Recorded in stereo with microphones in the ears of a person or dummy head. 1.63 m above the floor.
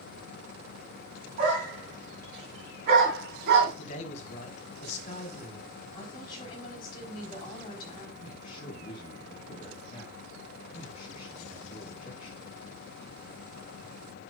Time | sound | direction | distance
1.4 | a dog barking | 50° right (ahead or behind) | 3 m
3.8 | a man speaking | 45° left (ahead or behind) | 2 m
5.9 | a woman speaking | 25° left (ahead or behind) | 4 m
8.2 | a man speaking | 40° left (ahead or behind) | 3 m